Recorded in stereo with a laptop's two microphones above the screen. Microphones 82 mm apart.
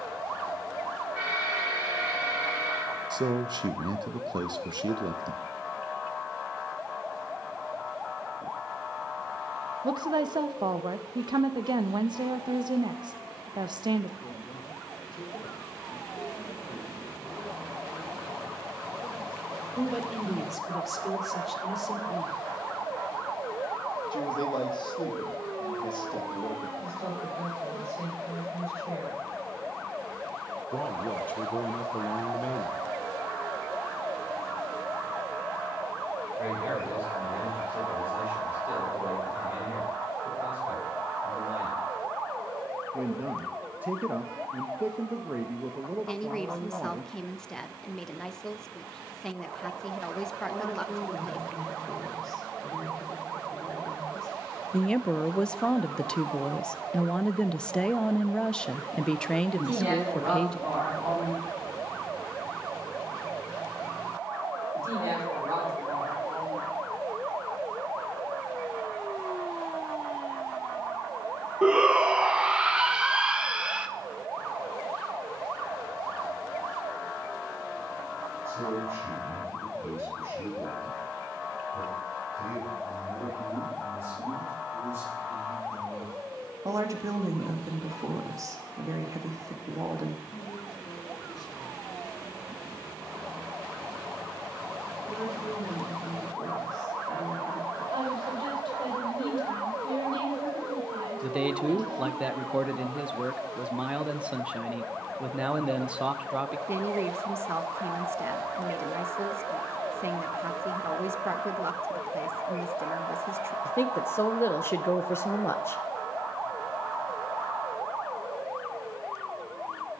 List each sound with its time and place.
1.1 s an alarm: 15° right (ahead or behind), 6.5 m
3.1 s a man speaking: 60° right (ahead or behind), 0.7 m
9.8 s a woman speaking: 60° right (ahead or behind), 0.9 m
14.2 s a man speaking: 60° left (ahead or behind), 2 m
19.8 s a woman speaking: centre (ahead or behind), 2.5 m
24.1 s a man speaking: 65° left (ahead or behind), 1.4 m
26.8 s a woman speaking: 30° right (ahead or behind), 5.5 m
30.7 s a man speaking: 15° left (ahead or behind), 0.8 m
36.4 s a man speaking: 25° right (ahead or behind), 4.5 m
42.9 s a man speaking: 20° right (ahead or behind), 0.6 m
46.1 s a woman speaking: 5° left (ahead or behind), 0.9 m
50.5 s a woman speaking: 10° left (ahead or behind), 3 m
54.7 s a woman speaking: 10° left (ahead or behind), 0.5 m
59.5 s a woman speaking: 15° right (ahead or behind), 6 m
64.7 s a woman speaking: 35° right (ahead or behind), 3.5 m
71.6 s a shout: 10° right (ahead or behind), 0.8 m
78.5 s a man speaking: 30° right (ahead or behind), 7 m
82.8 s a man speaking: 25° right (ahead or behind), 8 m
86.7 s a woman speaking: 40° right (ahead or behind), 1.8 m
90.2 s a man speaking: 55° left (ahead or behind), 1.9 m
95.0 s a woman speaking: centre (ahead or behind), 3.5 m
97.9 s a woman speaking: 70° right (ahead or behind), 3 m
101.2 s a man speaking: 15° right (ahead or behind), 0.7 m
106.7 s a woman speaking: 30° right (ahead or behind), 0.7 m
113.7 s a woman speaking: 30° left (ahead or behind), 0.7 m